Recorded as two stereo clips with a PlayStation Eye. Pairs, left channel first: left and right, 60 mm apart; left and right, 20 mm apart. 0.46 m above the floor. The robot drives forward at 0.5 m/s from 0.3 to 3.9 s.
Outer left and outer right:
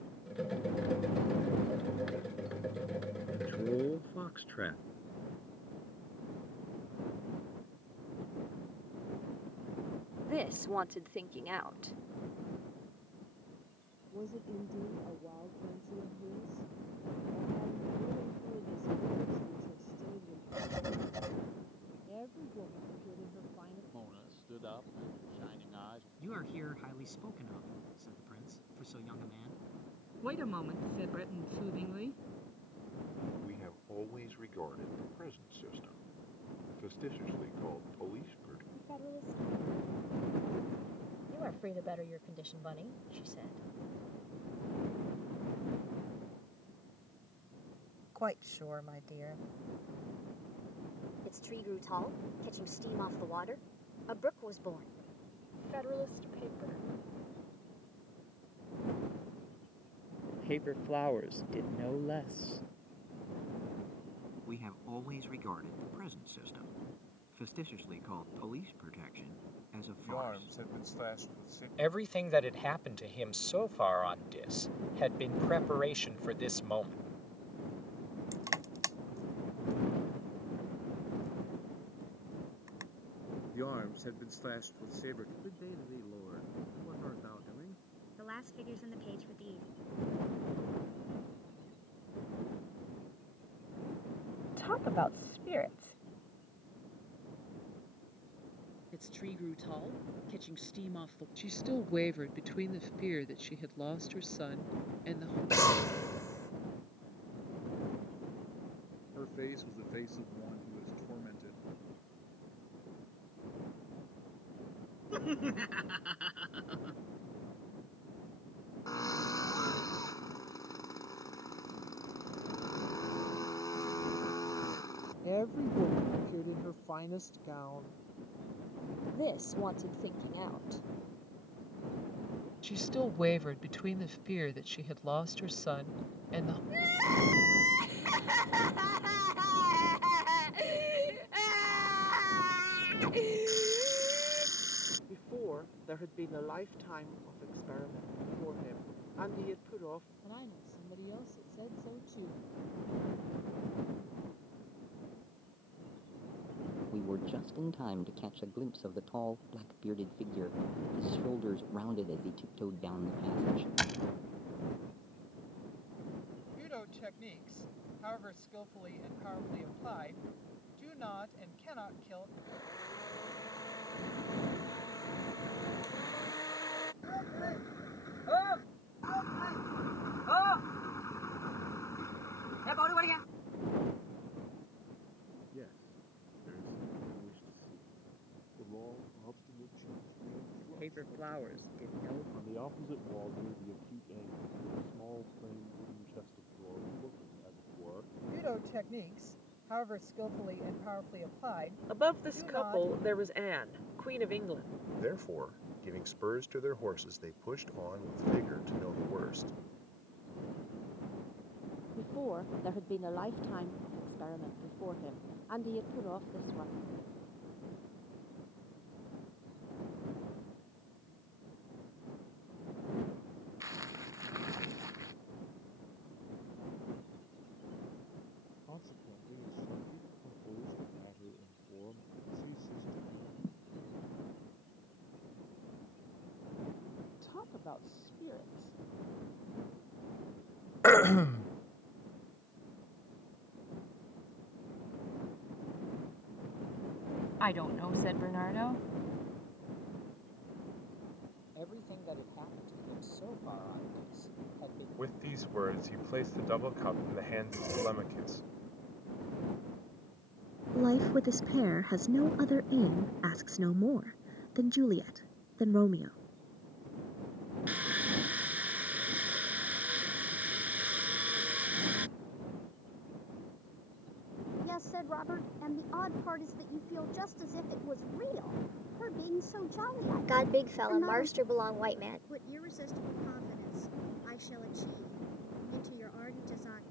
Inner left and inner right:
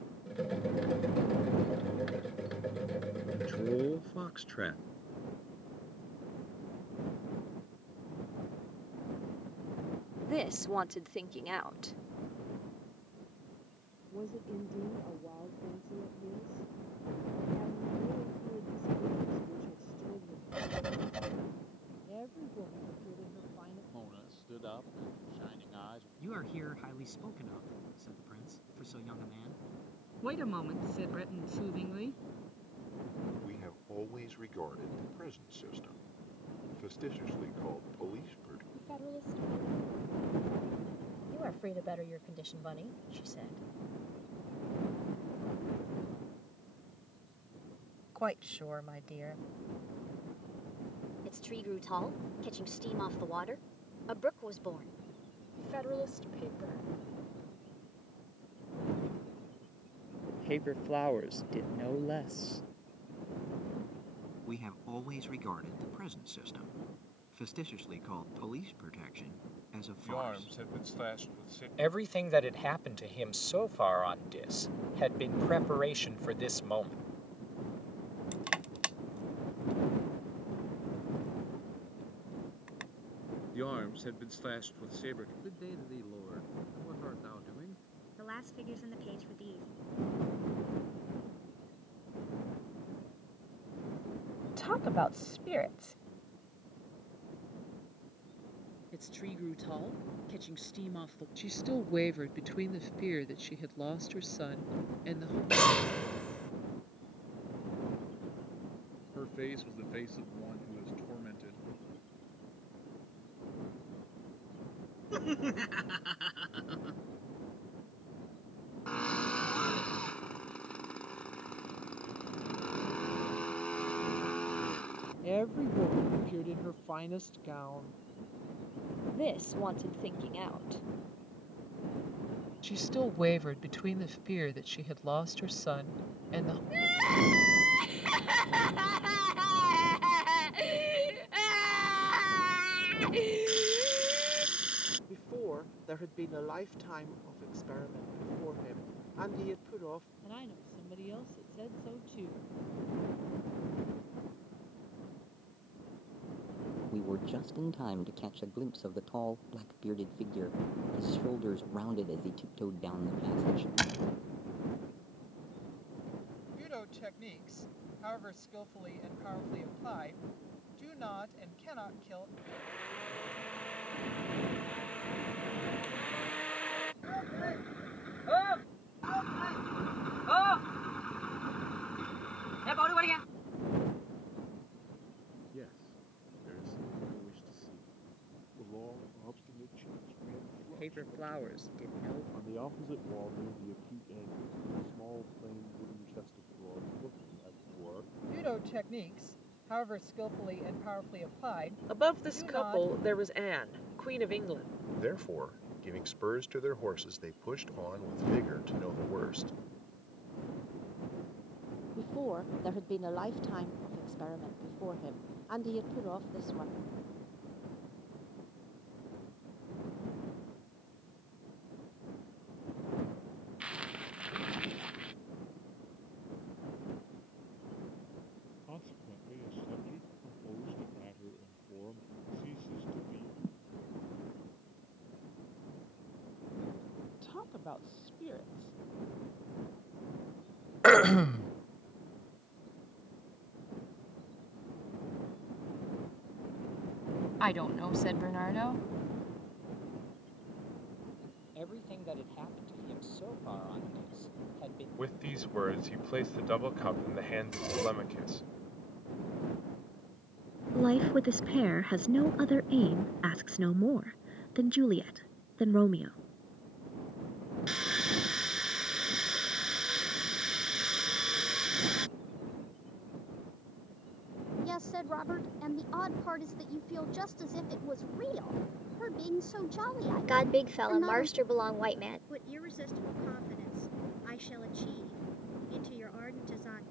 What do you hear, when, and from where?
3.3 s a man speaking: 30° left (ahead or behind)
10.2 s a woman speaking: 25° right (ahead or behind)
14.1 s a woman speaking: 55° right (ahead or behind)
20.5 s writing: 65° right (ahead or behind)
22.1 s a woman speaking: 10° left (ahead or behind)
23.9 s a man speaking: 20° right (ahead or behind)
26.2 s a man speaking: centre (ahead or behind)
30.2 s a man speaking: 25° right (ahead or behind)
33.4 s a man speaking: 30° left (ahead or behind)
38.7 s a woman speaking: 40° left (ahead or behind)
41.3 s a woman speaking: 20° right (ahead or behind)
48.1 s a woman speaking: 60° right (ahead or behind)
51.2 s a woman speaking: 50° left (ahead or behind)
55.6 s a woman speaking: 30° right (ahead or behind)
60.3 s a woman speaking: 20° left (ahead or behind)
64.5 s a man speaking: 35° right (ahead or behind)
70.0 s a man speaking: 60° left (ahead or behind)
71.8 s a man speaking: 10° left (ahead or behind)
78.3 s crushing: 70° right (ahead or behind)
83.5 s a man speaking: 55° left (ahead or behind)
85.4 s a man speaking: 45° left (ahead or behind)
88.2 s a woman speaking: 10° right (ahead or behind)
94.6 s a woman speaking: 30° left (ahead or behind)
98.9 s a woman speaking: 10° left (ahead or behind)
101.4 s a woman speaking: 10° left (ahead or behind)
105.5 s an explosion: 65° left (ahead or behind)
109.2 s a man speaking: 65° left (ahead or behind)
115.1 s laughter: 20° right (ahead or behind)
118.9 s a drill: 70° left (ahead or behind)
125.2 s a woman speaking: 65° left (ahead or behind)
129.1 s a woman speaking: 80° left
132.6 s a woman speaking: 10° left (ahead or behind)
136.7 s crying: 55° right (ahead or behind)
143.5 s a running tap: 65° right (ahead or behind)
145.1 s a woman speaking: 30° left (ahead or behind)
150.2 s a woman speaking: 85° left
156.9 s a man speaking: 20° right (ahead or behind)
163.8 s a door slam: 5° left (ahead or behind)
166.6 s a woman speaking: 15° left (ahead or behind)
172.4 s a blender: 90° left
177.0 s a shout: 65° left (ahead or behind)
179.0 s a shout: 55° left (ahead or behind)
185.5 s a man speaking: 35° right (ahead or behind)
188.6 s a man speaking: 75° left (ahead or behind)
190.6 s a woman speaking: 35° right (ahead or behind)
192.3 s a man speaking: 20° left (ahead or behind)
198.3 s a woman speaking: 60° right (ahead or behind)
201.9 s a woman speaking: 35° right (ahead or behind)
205.0 s a man speaking: 55° right (ahead or behind)
212.0 s a woman speaking: 30° left (ahead or behind)
223.6 s crumpling: 65° right (ahead or behind)
228.7 s a man speaking: 85° left
233.4 s a thud: 75° left (ahead or behind)
237.2 s a woman speaking: 65° left (ahead or behind)
240.8 s throat clearing: 45° left (ahead or behind)
247.4 s a woman speaking: 35° left (ahead or behind)
251.6 s a man speaking: 65° left (ahead or behind)
255.0 s a man speaking: 55° right (ahead or behind)
257.4 s a zipper: 50° right (ahead or behind)
260.7 s a woman speaking: 75° right (ahead or behind)
267.7 s sawing: 25° right (ahead or behind)
274.6 s a woman speaking: 40° left (ahead or behind)
280.3 s a woman speaking: 55° right (ahead or behind)
282.3 s a woman speaking: 65° left (ahead or behind)